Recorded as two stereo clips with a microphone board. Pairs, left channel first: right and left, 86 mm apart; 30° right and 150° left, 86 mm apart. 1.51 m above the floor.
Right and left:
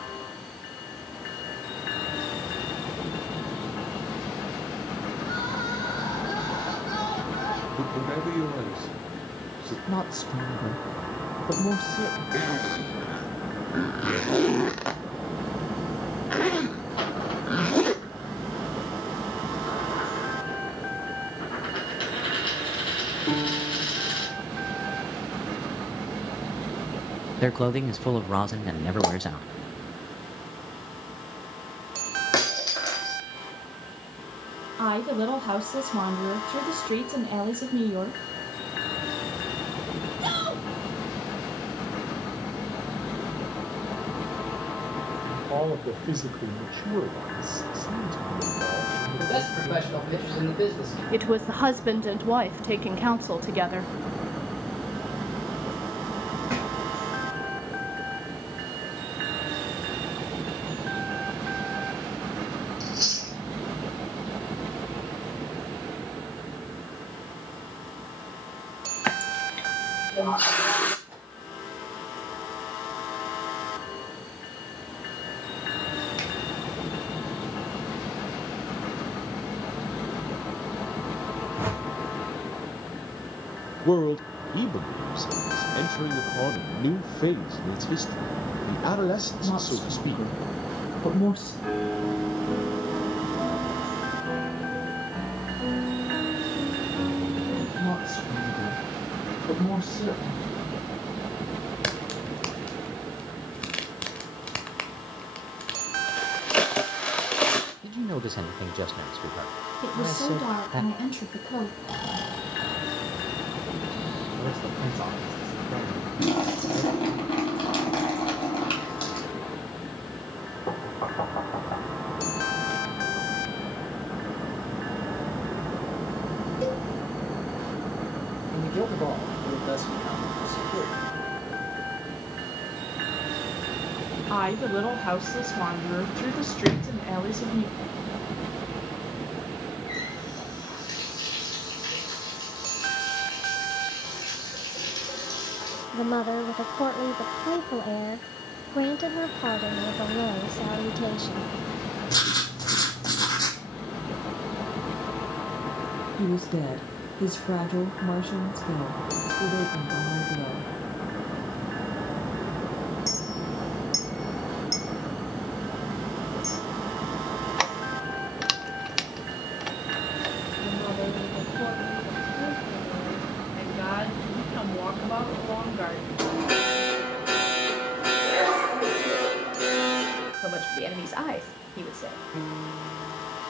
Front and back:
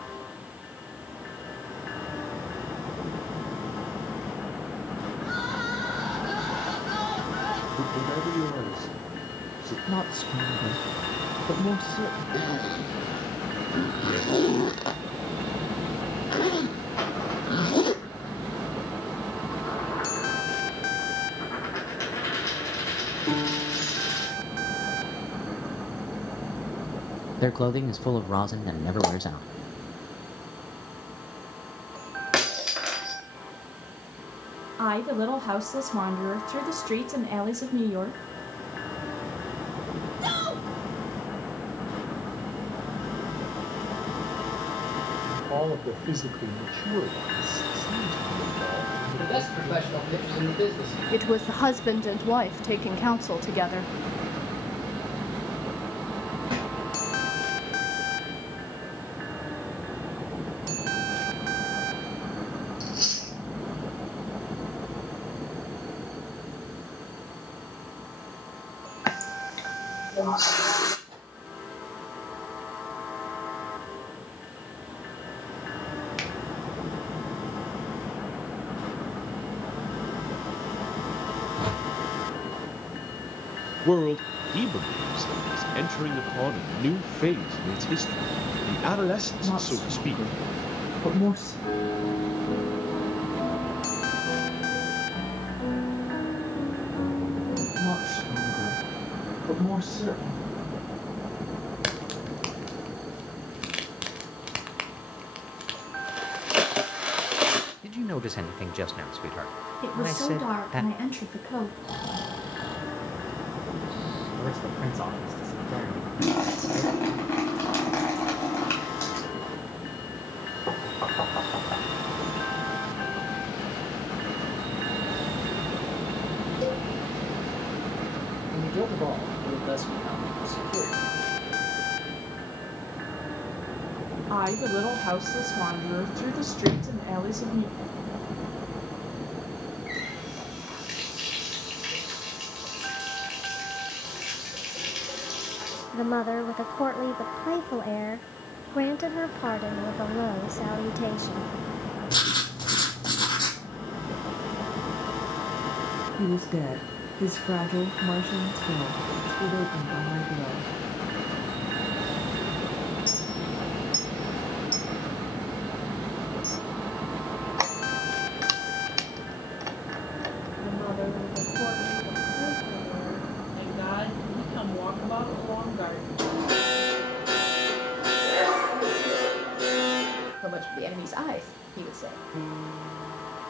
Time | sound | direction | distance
5.2 | crying | 120° right | 3.5 m
7.7 | a man speaking | 15° left | 1.5 m
9.9 | a woman speaking | 55° right | 0.7 m
12.3 | a zipper | 15° right | 0.9 m
17.0 | a dropped coin | 80° right | 5 m
23.3 | a piano | 85° right | 5.5 m
27.4 | a man speaking | 5° right | 0.7 m
29.0 | a pop | 65° right | 1.1 m
32.3 | breaking glass | 130° right | 2.5 m
34.8 | a woman speaking | 105° left | 1.7 m
40.2 | a shout | 115° left | 2.5 m
45.2 | a man speaking | 120° left | 1.0 m
49.2 | a man speaking | 50° right | 4.5 m
51.1 | a woman speaking | 25° left | 0.6 m
56.5 | a thud | 150° left | 3 m
62.8 | chewing | 130° left | 3 m
69.1 | a running tap | 30° right | 0.8 m
71.1 | a microwave | 160° left | 3 m
76.2 | a finger snap | 120° right | 3.5 m
81.5 | a whoosh | 155° left | 1.5 m
83.8 | a man speaking | 115° right | 0.8 m
89.4 | a woman speaking | 90° right | 2.0 m
91.6 | a piano | straight ahead | 1.6 m
97.8 | a woman speaking | 120° right | 3 m
101.8 | a crack | 150° right | 1.3 m
107.8 | a man speaking | 70° left | 0.5 m
109.8 | a woman speaking | 100° right | 1.6 m
111.8 | snoring | 10° right | 1.7 m
114.4 | a man speaking | 65° left | 1.0 m
116.2 | a splash | 90° right | 5 m
120.7 | knocking | 95° right | 3 m
126.6 | a cowbell | 30° right | 3 m
128.5 | a man speaking | 155° right | 2.0 m
134.3 | a woman speaking | 170° right | 1.8 m
136.7 | a sliding door | straight behind | 0.8 m
139.9 | a running tap | 125° right | 3.5 m
145.9 | a woman speaking | 80° right | 0.6 m
152.1 | writing | 55° right | 1.7 m
156.2 | a woman speaking | 95° right | 1.1 m
163.1 | a clink | 40° right | 1.5 m
167.6 | keys jangling | 175° left | 0.5 m
170.6 | a woman speaking | 75° right | 3 m
173.6 | a woman speaking | 15° right | 2.5 m
176.2 | an alarm | 165° left | 4.5 m
180.4 | a woman speaking | 170° right | 1.9 m
182.3 | a piano | 175° right | 3 m